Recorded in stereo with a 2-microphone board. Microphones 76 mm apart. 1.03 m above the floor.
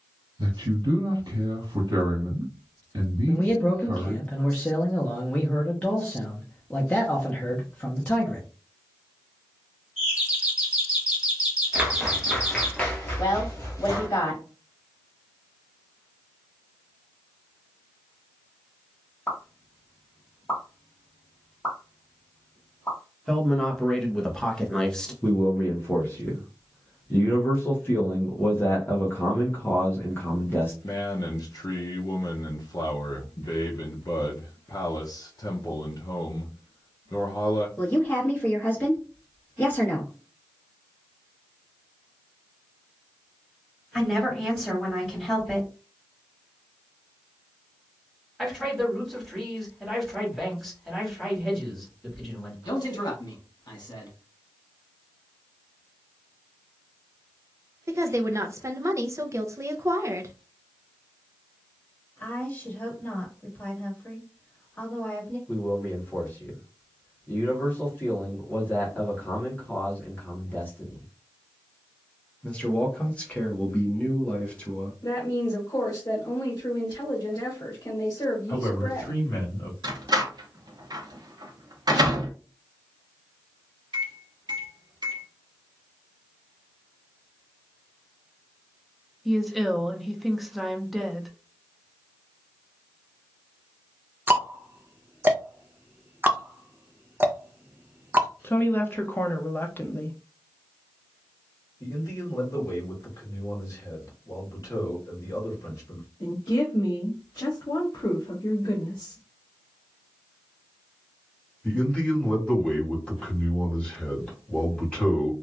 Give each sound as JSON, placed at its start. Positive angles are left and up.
{"t": 0.4, "sound": "a man speaking", "side_deg": -65, "distance_m": 1.6}
{"t": 3.3, "sound": "a man speaking", "side_deg": 20, "distance_m": 0.8}
{"t": 10.0, "sound": "a doorbell", "side_deg": -15, "distance_m": 1.6}
{"t": 11.8, "sound": "footsteps", "side_deg": -20, "distance_m": 1.0}
{"t": 13.2, "sound": "a woman speaking", "side_deg": 50, "distance_m": 1.9}
{"t": 19.3, "sound": "a pop", "side_deg": 20, "distance_m": 1.3}
{"t": 23.3, "sound": "a man speaking", "side_deg": 10, "distance_m": 0.9}
{"t": 25.2, "sound": "a man speaking", "side_deg": 25, "distance_m": 0.7}
{"t": 30.8, "sound": "a man speaking", "side_deg": 55, "distance_m": 0.6}
{"t": 37.8, "sound": "a woman speaking", "side_deg": 25, "distance_m": 1.4}
{"t": 43.9, "sound": "a woman speaking", "side_deg": 10, "distance_m": 1.9}
{"t": 48.4, "sound": "a man speaking", "side_deg": 0, "distance_m": 1.9}
{"t": 52.6, "sound": "a man speaking", "side_deg": 60, "distance_m": 1.5}
{"t": 57.9, "sound": "a woman speaking", "side_deg": -40, "distance_m": 0.5}
{"t": 62.2, "sound": "a woman speaking", "side_deg": 25, "distance_m": 1.8}
{"t": 65.5, "sound": "a man speaking", "side_deg": 25, "distance_m": 1.2}
{"t": 72.4, "sound": "a man speaking", "side_deg": 15, "distance_m": 1.1}
{"t": 75.0, "sound": "a woman speaking", "side_deg": 50, "distance_m": 1.3}
{"t": 78.5, "sound": "a man speaking", "side_deg": 45, "distance_m": 1.8}
{"t": 79.8, "sound": "a door slam", "side_deg": -60, "distance_m": 0.5}
{"t": 83.9, "sound": "a microwave", "side_deg": -70, "distance_m": 0.8}
{"t": 89.2, "sound": "a woman speaking", "side_deg": 0, "distance_m": 0.5}
{"t": 94.3, "sound": "ticking", "side_deg": -25, "distance_m": 0.6}
{"t": 98.4, "sound": "a woman speaking", "side_deg": 30, "distance_m": 0.5}
{"t": 101.8, "sound": "a man speaking", "side_deg": 45, "distance_m": 1.4}
{"t": 106.2, "sound": "a woman speaking", "side_deg": 50, "distance_m": 0.9}
{"t": 111.6, "sound": "a man speaking", "side_deg": 15, "distance_m": 2.0}